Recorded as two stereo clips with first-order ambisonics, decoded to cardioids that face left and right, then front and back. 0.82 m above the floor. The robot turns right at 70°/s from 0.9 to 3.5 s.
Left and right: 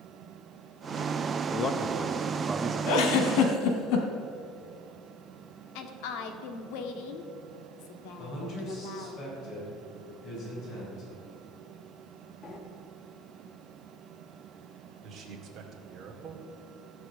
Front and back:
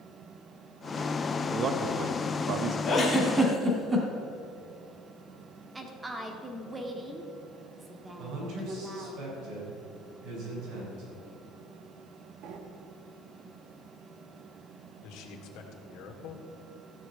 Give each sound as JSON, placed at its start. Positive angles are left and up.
{"t": 1.5, "sound": "a man speaking", "azimuth_deg": 130, "distance_m": 0.7}
{"t": 2.9, "sound": "a giggle", "azimuth_deg": 65, "distance_m": 1.4}
{"t": 5.8, "sound": "a woman speaking", "azimuth_deg": 100, "distance_m": 1.5}
{"t": 8.2, "sound": "a man speaking", "azimuth_deg": 145, "distance_m": 5.0}
{"t": 12.4, "sound": "breathing", "azimuth_deg": 150, "distance_m": 1.2}
{"t": 15.0, "sound": "a man speaking", "azimuth_deg": -30, "distance_m": 2.0}